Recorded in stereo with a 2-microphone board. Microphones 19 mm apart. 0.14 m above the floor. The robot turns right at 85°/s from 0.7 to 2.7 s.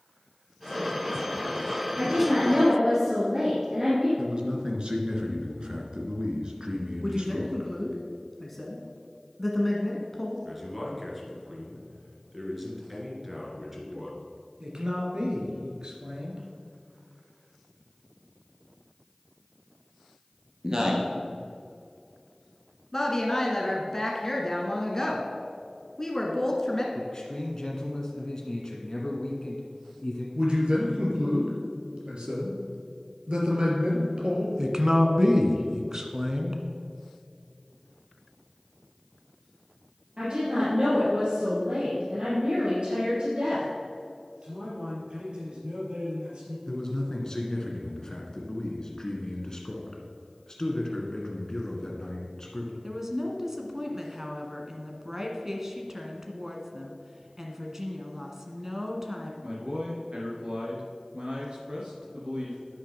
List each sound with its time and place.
2.0 s a woman speaking: 95° right, 2.5 m; by 4.1 s 30° right, 2.5 m
4.2 s a man speaking: 45° right (ahead or behind), 1.8 m
7.0 s a man speaking: 5° left (ahead or behind), 1.2 m
10.4 s a man speaking: 5° right (ahead or behind), 2.5 m
14.6 s a man speaking: 45° right (ahead or behind), 2.5 m
20.6 s a man speaking: 35° right (ahead or behind), 2.0 m
22.9 s a woman speaking: 25° left (ahead or behind), 1.4 m
26.9 s a man speaking: 35° left (ahead or behind), 1.4 m
30.4 s a man speaking: 55° right (ahead or behind), 3 m
34.6 s a man speaking: 30° right (ahead or behind), 1.1 m
40.2 s a woman speaking: 60° right (ahead or behind), 4 m
44.4 s a man speaking: 60° right (ahead or behind), 3.5 m
46.7 s a man speaking: 35° left (ahead or behind), 1.8 m
52.8 s a woman speaking: 20° right (ahead or behind), 1.3 m
59.4 s a man speaking: 55° right (ahead or behind), 2.5 m